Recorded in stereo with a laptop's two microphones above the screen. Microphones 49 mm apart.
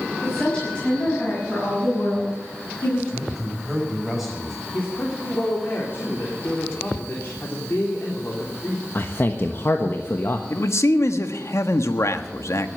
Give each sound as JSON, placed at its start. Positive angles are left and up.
{"t": 0.2, "sound": "a woman speaking", "side_deg": 15, "distance_m": 6.0}
{"t": 3.1, "sound": "a man speaking", "side_deg": -5, "distance_m": 5.0}
{"t": 4.7, "sound": "a man speaking", "side_deg": 45, "distance_m": 3.5}
{"t": 8.9, "sound": "a man speaking", "side_deg": 50, "distance_m": 1.3}
{"t": 10.5, "sound": "a man speaking", "side_deg": 75, "distance_m": 1.3}